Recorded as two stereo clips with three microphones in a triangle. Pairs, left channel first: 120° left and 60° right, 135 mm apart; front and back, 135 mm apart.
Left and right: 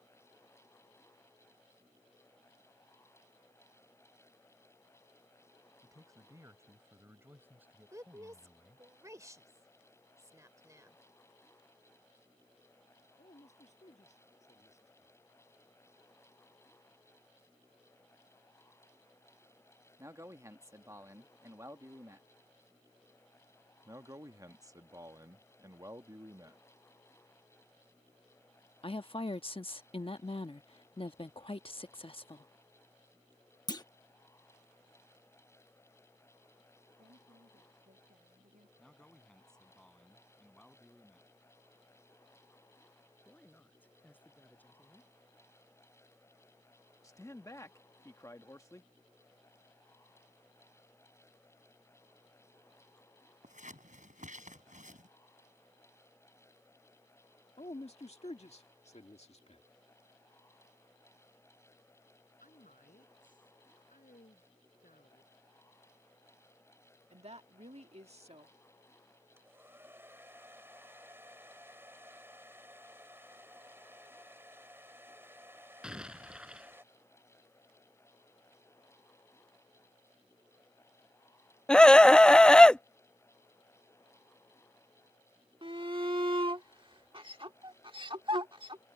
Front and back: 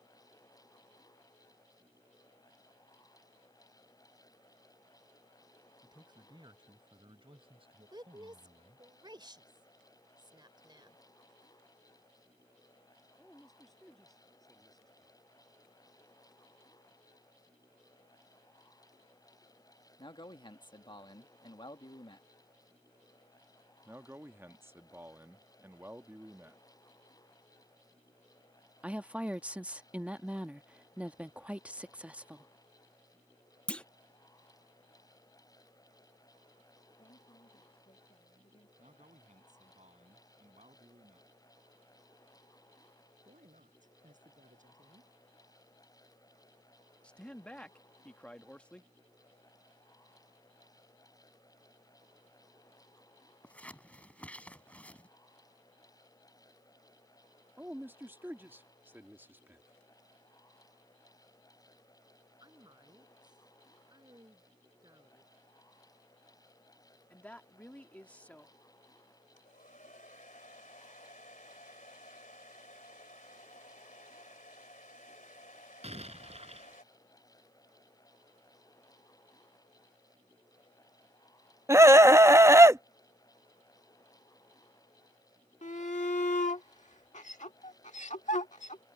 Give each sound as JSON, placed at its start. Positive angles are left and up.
{"t": 5.8, "sound": "a man speaking", "azimuth_deg": -125}
{"t": 7.9, "sound": "a woman speaking", "azimuth_deg": -125}
{"t": 13.2, "sound": "a man speaking", "azimuth_deg": 90}
{"t": 20.0, "sound": "a man speaking", "azimuth_deg": -10}
{"t": 23.9, "sound": "a man speaking", "azimuth_deg": -115}
{"t": 28.8, "sound": "a woman speaking", "azimuth_deg": 105}
{"t": 33.7, "sound": "a clunk", "azimuth_deg": 80}
{"t": 37.0, "sound": "a woman speaking", "azimuth_deg": -50}
{"t": 38.8, "sound": "a man speaking", "azimuth_deg": -155}
{"t": 43.2, "sound": "a man speaking", "azimuth_deg": -165}
{"t": 47.0, "sound": "a man speaking", "azimuth_deg": 75}
{"t": 53.4, "sound": "scissors", "azimuth_deg": -80}
{"t": 57.6, "sound": "a man speaking", "azimuth_deg": 110}
{"t": 62.4, "sound": "a woman speaking", "azimuth_deg": 120}
{"t": 67.1, "sound": "a woman speaking", "azimuth_deg": -75}
{"t": 69.4, "sound": "a hair dryer", "azimuth_deg": 10}
{"t": 75.8, "sound": "an explosion", "azimuth_deg": -145}
{"t": 81.7, "sound": "a scream", "azimuth_deg": -170}
{"t": 85.6, "sound": "a shout", "azimuth_deg": -15}